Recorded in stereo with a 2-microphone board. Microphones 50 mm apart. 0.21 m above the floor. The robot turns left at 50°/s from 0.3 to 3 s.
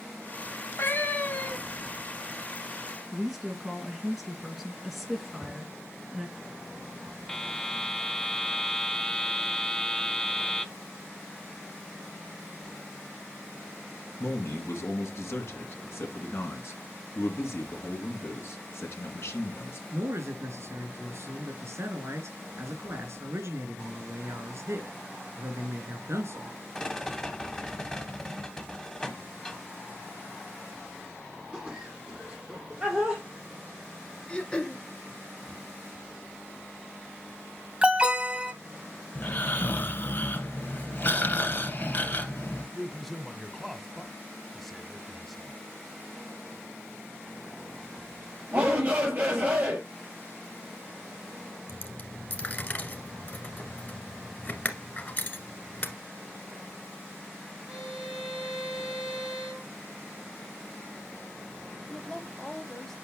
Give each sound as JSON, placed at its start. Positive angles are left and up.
{"t": 0.7, "sound": "a cat meowing", "azimuth_deg": 85, "distance_m": 0.9}
{"t": 3.1, "sound": "a woman speaking", "side_deg": -5, "distance_m": 2.0}
{"t": 5.4, "sound": "a cupboard door", "side_deg": 35, "distance_m": 1.8}
{"t": 7.3, "sound": "a buzzer", "side_deg": 10, "distance_m": 0.5}
{"t": 14.2, "sound": "a man speaking", "side_deg": 60, "distance_m": 2.0}
{"t": 19.9, "sound": "a man speaking", "side_deg": -60, "distance_m": 2.5}
{"t": 26.8, "sound": "a rattle", "side_deg": 15, "distance_m": 1.3}
{"t": 31.5, "sound": "laughter", "side_deg": -15, "distance_m": 6.5}
{"t": 34.3, "sound": "throat clearing", "side_deg": 20, "distance_m": 0.9}
{"t": 37.8, "sound": "an alarm", "side_deg": -20, "distance_m": 1.2}
{"t": 39.1, "sound": "snoring", "side_deg": 40, "distance_m": 2.0}
{"t": 42.7, "sound": "a man speaking", "side_deg": 5, "distance_m": 1.1}
{"t": 48.5, "sound": "a shout", "side_deg": -25, "distance_m": 6.0}
{"t": 51.7, "sound": "a dropped coin", "side_deg": 35, "distance_m": 1.5}
{"t": 57.7, "sound": "a violin", "side_deg": -5, "distance_m": 6.0}
{"t": 61.9, "sound": "a woman speaking", "side_deg": 10, "distance_m": 1.2}